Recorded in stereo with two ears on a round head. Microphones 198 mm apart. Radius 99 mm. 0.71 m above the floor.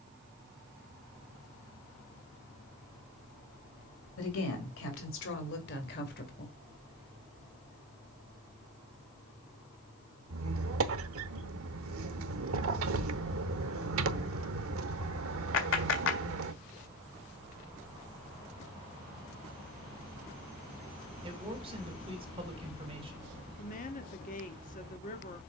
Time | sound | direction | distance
4.2 | a woman speaking | 75° left (ahead or behind) | 3 m
10.3 | a squeak | 70° right (ahead or behind) | 0.8 m
15.5 | a clap | 65° left (ahead or behind) | 1.8 m
21.2 | a man speaking | 25° right (ahead or behind) | 3 m
23.6 | a woman speaking | 40° left (ahead or behind) | 1.2 m